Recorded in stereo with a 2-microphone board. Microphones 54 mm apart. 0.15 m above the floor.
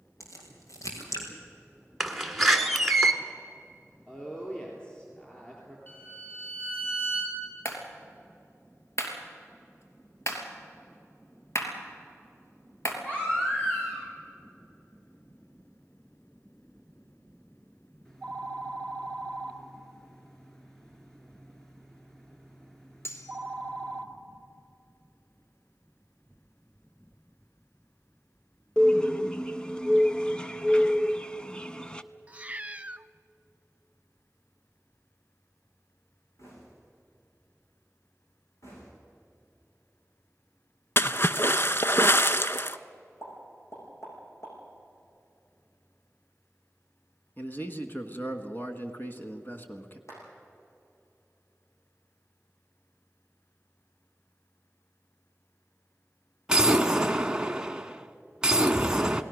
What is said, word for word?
Oh, yes, I've heard. It is easy to observe the large increase in investment of capital.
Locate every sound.
0.2 s a crack: 75° left (ahead or behind), 4.5 m
2.0 s a door slam: centre (ahead or behind), 1.4 m
4.1 s a woman speaking: 20° left (ahead or behind), 3.5 m
5.9 s a violin: 30° left (ahead or behind), 4 m
7.7 s a clap: 55° left (ahead or behind), 2.5 m
13.1 s a baby crying: 25° left (ahead or behind), 9.5 m
18.1 s a phone ringing: 10° left (ahead or behind), 1.7 m
23.1 s cutlery clinking: 55° left (ahead or behind), 1.4 m
28.8 s a bird: 15° left (ahead or behind), 0.6 m
32.3 s a cat meowing: 25° right (ahead or behind), 0.5 m
36.4 s knocking: 65° left (ahead or behind), 7.5 m
41.0 s a splash: 45° left (ahead or behind), 0.7 m
43.2 s a pop: 60° left (ahead or behind), 8 m
47.4 s a man speaking: 35° left (ahead or behind), 1.5 m
50.1 s a clap: 60° left (ahead or behind), 9 m
56.5 s an explosion: 15° right (ahead or behind), 0.8 m